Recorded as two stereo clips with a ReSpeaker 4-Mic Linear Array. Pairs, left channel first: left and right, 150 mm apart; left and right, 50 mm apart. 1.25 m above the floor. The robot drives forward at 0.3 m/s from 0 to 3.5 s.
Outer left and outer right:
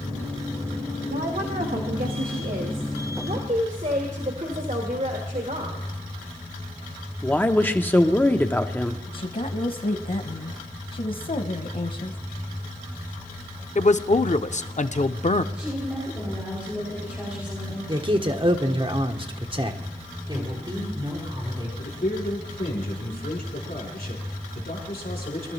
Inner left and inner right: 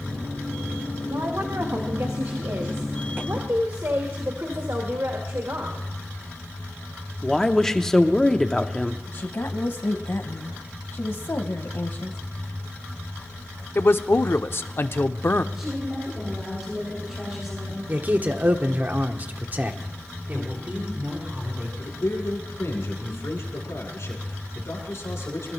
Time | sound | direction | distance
1.1 | a woman speaking | 85° right | 1.2 m
7.2 | a woman speaking | 10° left (ahead or behind) | 0.7 m
9.1 | a woman speaking | 70° left (ahead or behind) | 0.8 m
13.8 | a man speaking | 50° left (ahead or behind) | 0.5 m
15.5 | a woman speaking | 5° right (ahead or behind) | 7 m
17.9 | a man speaking | 35° right (ahead or behind) | 1.0 m
20.3 | a woman speaking | 30° right (ahead or behind) | 5 m
21.8 | a man speaking | 90° left | 3.5 m